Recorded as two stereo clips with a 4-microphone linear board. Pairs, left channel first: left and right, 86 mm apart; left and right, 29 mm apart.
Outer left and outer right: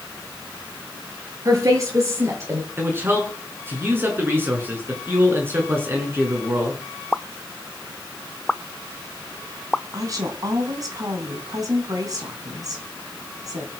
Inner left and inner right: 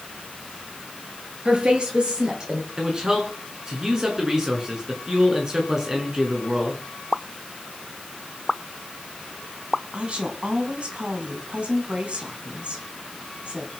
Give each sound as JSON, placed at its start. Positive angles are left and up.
{"t": 1.4, "sound": "a woman speaking", "side_deg": -40, "distance_m": 7.0}
{"t": 2.8, "sound": "a man speaking", "side_deg": -25, "distance_m": 6.0}
{"t": 7.1, "sound": "a pop", "side_deg": 10, "distance_m": 0.6}
{"t": 9.9, "sound": "a woman speaking", "side_deg": -45, "distance_m": 4.0}